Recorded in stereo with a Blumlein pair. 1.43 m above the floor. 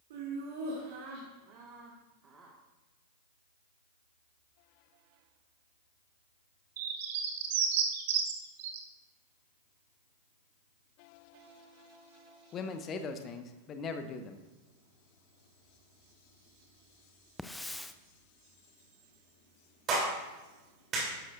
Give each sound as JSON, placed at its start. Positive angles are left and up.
{"t": 0.1, "sound": "laughter", "azimuth_deg": -55, "distance_m": 2.0}
{"t": 6.8, "sound": "a bird", "azimuth_deg": -50, "distance_m": 1.3}
{"t": 12.5, "sound": "a man speaking", "azimuth_deg": 30, "distance_m": 1.1}
{"t": 17.4, "sound": "a hiss", "azimuth_deg": 5, "distance_m": 0.6}
{"t": 19.9, "sound": "a clap", "azimuth_deg": -25, "distance_m": 3.5}